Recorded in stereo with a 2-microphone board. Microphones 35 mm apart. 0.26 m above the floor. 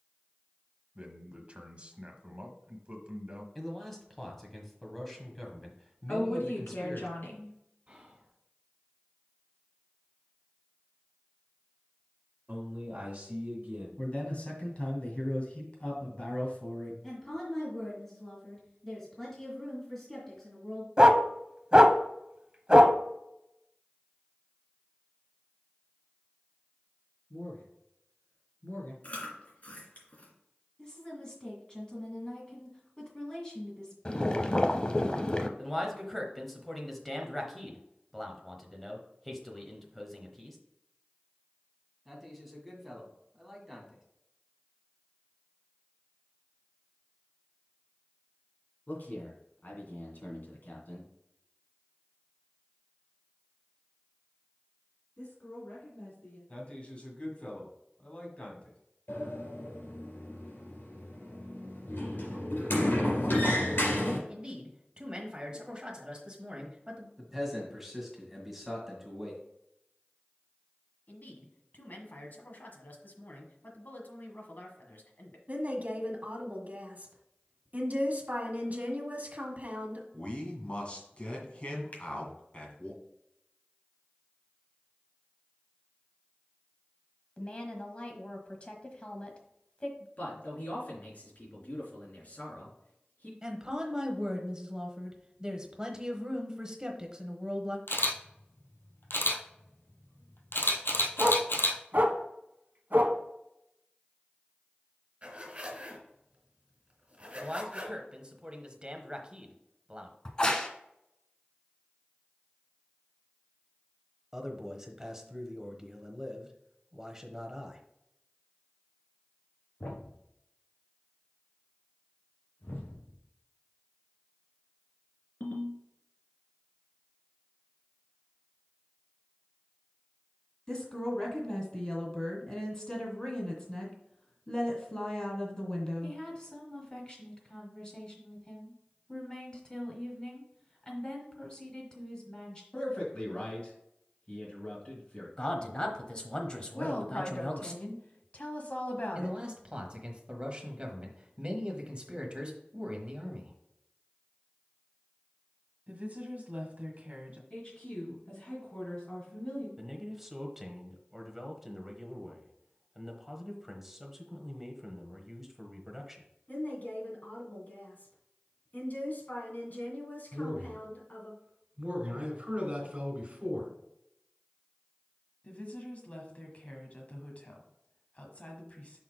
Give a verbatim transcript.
Then the Terns snap them up and put them down. In the last plots against the Russian government, Oh, many what of do the you care, conspirators. Johnny? Only I see again. For then a second time the heroes heaped up a barrel for it. And upon my word, Missus Lawford, there's plenty of room for skeptics in a world... Morgan. Morgan. This is a mistake, gentlemen, and I can, with relation to this... Then why's Gurkirk been supporting this damned Rakheed? Blount wanted to know, hastily interposing a piece. Dante's is a good fellow. I like Dante. Look here, I began, turning to the captain. This girl recognized the... Dante's is a good fellow. I like Dante. Indeed, two men fired several shots at us this morning, but the... The peasant persisted and besought them to wait. Indeed, two men fired several shots at us this morning, but the bullets only ruffled our feathers and... Then they gave an audible gasp, induced by an ingenious compound. We must get him out at once. The man in the light wore a protective helmet, thick... But, though he often makes his people beautiful in their sorrow, he... And upon my word, Missus Lawford, there's plenty of room for skeptics in a world like... Then why's Gurkirk been supporting this damned Rakheed? Blount. Other boys had passed through the ordeal and lived. Why should not I? This girl recognized the yellow bird, and instead of wringing its neck, let it fly out of the window. He had some affectionate conversation with him, remained till evening, and then proceeded to his mansion. Perfectly right, he interrupted. Your God did not put this wondrous world well, about your eldest. Tell us all about in it. In the last plots against the Russian government, many of the conspirators were in the army. The visitors left their carriage. H Q, as headquarters, are familiar. The negatives so obtained are developed in the regular way, and the positive prints subsequently made from them are used for reproduction. Then they gave an audible gasp, induced by an ingenious Morgan. compound of a... Morgan, I have heard of that fellow before. The visitors left their carriage at the hotel, outside the precinct.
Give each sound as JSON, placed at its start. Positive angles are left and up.
{"t": 0.9, "sound": "a man speaking", "side_deg": -30, "distance_m": 1.2}
{"t": 3.5, "sound": "a man speaking", "side_deg": 10, "distance_m": 1.7}
{"t": 6.1, "sound": "a woman speaking", "side_deg": 70, "distance_m": 2.5}
{"t": 7.9, "sound": "whispering", "side_deg": -40, "distance_m": 2.5}
{"t": 12.5, "sound": "a man speaking", "side_deg": -35, "distance_m": 1.7}
{"t": 14.0, "sound": "a man speaking", "side_deg": 35, "distance_m": 2.5}
{"t": 17.0, "sound": "a woman speaking", "side_deg": 15, "distance_m": 2.0}
{"t": 21.0, "sound": "a dog barking", "side_deg": -30, "distance_m": 0.6}
{"t": 27.3, "sound": "a man speaking", "side_deg": 65, "distance_m": 4.0}
{"t": 29.0, "sound": "chewing", "side_deg": 50, "distance_m": 2.5}
{"t": 30.8, "sound": "a woman speaking", "side_deg": 25, "distance_m": 2.0}
{"t": 34.0, "sound": "boiling", "side_deg": 30, "distance_m": 0.6}
{"t": 35.6, "sound": "a man speaking", "side_deg": 5, "distance_m": 1.0}
{"t": 42.0, "sound": "a man speaking", "side_deg": 5, "distance_m": 2.0}
{"t": 48.9, "sound": "a man speaking", "side_deg": 55, "distance_m": 2.5}
{"t": 55.2, "sound": "a woman speaking", "side_deg": 55, "distance_m": 2.5}
{"t": 56.5, "sound": "a man speaking", "side_deg": 30, "distance_m": 2.0}
{"t": 59.1, "sound": "a sliding door", "side_deg": 65, "distance_m": 3.0}
{"t": 64.3, "sound": "a man speaking", "side_deg": -25, "distance_m": 1.4}
{"t": 67.2, "sound": "a man speaking", "side_deg": -5, "distance_m": 1.9}
{"t": 71.1, "sound": "a man speaking", "side_deg": 55, "distance_m": 1.5}
{"t": 75.5, "sound": "a woman speaking", "side_deg": -50, "distance_m": 1.4}
{"t": 80.1, "sound": "a man speaking", "side_deg": 35, "distance_m": 2.0}
{"t": 81.9, "sound": "a finger snap", "side_deg": 45, "distance_m": 1.4}
{"t": 87.4, "sound": "a woman speaking", "side_deg": 30, "distance_m": 1.3}
{"t": 90.2, "sound": "a man speaking", "side_deg": 55, "distance_m": 3.0}
{"t": 93.4, "sound": "a woman speaking", "side_deg": -20, "distance_m": 1.1}
{"t": 97.9, "sound": "a camera shutter", "side_deg": 85, "distance_m": 1.3}
{"t": 101.2, "sound": "a dog barking", "side_deg": -60, "distance_m": 1.0}
{"t": 105.2, "sound": "a zipper", "side_deg": -30, "distance_m": 2.5}
{"t": 107.3, "sound": "a man speaking", "side_deg": -25, "distance_m": 1.0}
{"t": 110.2, "sound": "a crack", "side_deg": 25, "distance_m": 1.0}
{"t": 114.3, "sound": "a man speaking", "side_deg": -15, "distance_m": 1.0}
{"t": 119.8, "sound": "a thud", "side_deg": 85, "distance_m": 1.5}
{"t": 125.4, "sound": "a ringtone", "side_deg": 70, "distance_m": 2.5}
{"t": 130.7, "sound": "a woman speaking", "side_deg": 20, "distance_m": 1.8}
{"t": 136.0, "sound": "a woman speaking", "side_deg": 20, "distance_m": 1.8}
{"t": 142.7, "sound": "a man speaking", "side_deg": 35, "distance_m": 1.8}
{"t": 145.4, "sound": "a man speaking", "side_deg": 25, "distance_m": 1.1}
{"t": 146.7, "sound": "a woman speaking", "side_deg": 45, "distance_m": 1.3}
{"t": 149.2, "sound": "a man speaking", "side_deg": -30, "distance_m": 1.3}
{"t": 155.9, "sound": "a woman speaking", "side_deg": -45, "distance_m": 1.9}
{"t": 157.5, "sound": "a woman speaking", "side_deg": 45, "distance_m": 2.5}
{"t": 159.8, "sound": "a man speaking", "side_deg": -10, "distance_m": 1.1}
{"t": 166.5, "sound": "a woman speaking", "side_deg": 55, "distance_m": 2.5}
{"t": 170.3, "sound": "a man speaking", "side_deg": -30, "distance_m": 2.5}
{"t": 175.4, "sound": "a woman speaking", "side_deg": 40, "distance_m": 1.3}